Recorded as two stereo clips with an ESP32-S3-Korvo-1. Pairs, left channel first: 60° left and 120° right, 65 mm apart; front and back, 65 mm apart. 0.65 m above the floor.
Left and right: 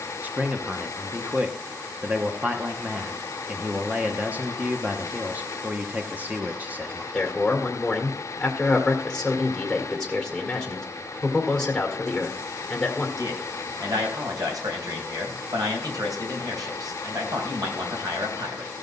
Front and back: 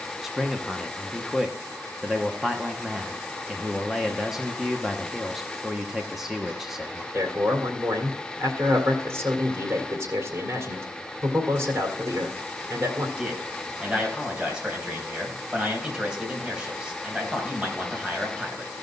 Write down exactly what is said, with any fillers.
Spring upon it, and be quick, for they will fight like mad, and he will lay a dozen of you by the hills before you take the sea witch," said he. Therefore, one morning, after a breakfast so dainty that you could scarcely imagine it, Popopo set out for the earth, and at once did. "And I apologize for entering here, but I am interested in airships, and I thought you might want to hire a pilot."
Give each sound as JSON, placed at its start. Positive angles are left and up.
{"t": 0.2, "sound": "a man speaking", "azimuth_deg": -100, "distance_m": 0.9}
{"t": 7.1, "sound": "a man speaking", "azimuth_deg": 140, "distance_m": 2.0}
{"t": 13.2, "sound": "a man speaking", "azimuth_deg": -105, "distance_m": 3.0}